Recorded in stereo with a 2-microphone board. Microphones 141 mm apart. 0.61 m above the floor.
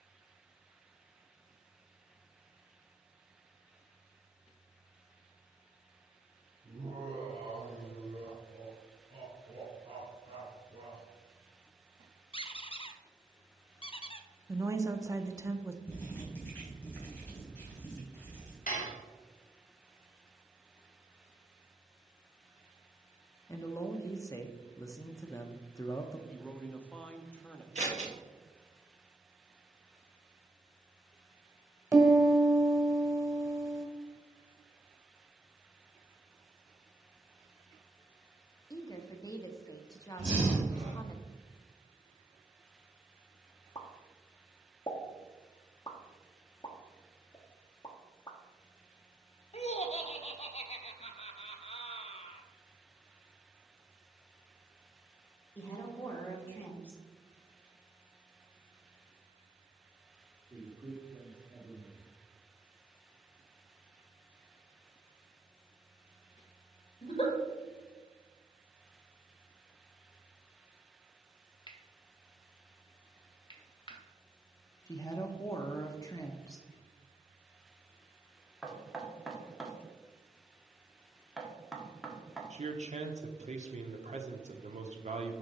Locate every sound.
6.6 s laughter: 45° right (ahead or behind), 3.5 m
12.3 s a squeak: 40° left (ahead or behind), 0.6 m
14.5 s a woman speaking: 20° right (ahead or behind), 0.6 m
15.9 s writing: 15° left (ahead or behind), 3.5 m
18.7 s dishes clattering: 70° left (ahead or behind), 2 m
23.5 s a man speaking: 25° left (ahead or behind), 0.5 m
26.3 s a man speaking: 10° left (ahead or behind), 0.7 m
27.8 s scissors: 60° right (ahead or behind), 2 m
31.9 s a piano: 25° right (ahead or behind), 1.3 m
38.7 s a woman speaking: 25° left (ahead or behind), 0.7 m
40.2 s breathing: 45° right (ahead or behind), 3 m
43.8 s a pop: 30° left (ahead or behind), 1.2 m
49.5 s laughter: 50° left (ahead or behind), 1.0 m
55.5 s a woman speaking: 15° left (ahead or behind), 2 m
60.5 s a man speaking: 35° right (ahead or behind), 1.4 m
67.0 s a giggle: 40° left (ahead or behind), 1.5 m
71.7 s cutlery clinking: 35° left (ahead or behind), 1.0 m
74.9 s a woman speaking: 25° left (ahead or behind), 0.6 m
78.6 s knocking: centre (ahead or behind), 1.2 m
82.5 s a man speaking: 55° right (ahead or behind), 0.9 m